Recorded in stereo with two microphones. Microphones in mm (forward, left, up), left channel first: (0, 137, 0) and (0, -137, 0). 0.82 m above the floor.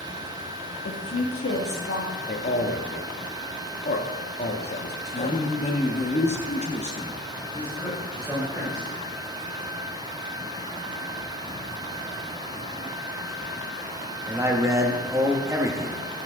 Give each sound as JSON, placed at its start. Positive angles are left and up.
{"t": 0.8, "sound": "a woman speaking", "side_deg": 60, "distance_m": 1.7}
{"t": 2.3, "sound": "a man speaking", "side_deg": 40, "distance_m": 1.1}
{"t": 5.1, "sound": "a man speaking", "side_deg": 25, "distance_m": 0.8}
{"t": 7.5, "sound": "a man speaking", "side_deg": 5, "distance_m": 3.5}
{"t": 14.3, "sound": "a man speaking", "side_deg": -10, "distance_m": 1.2}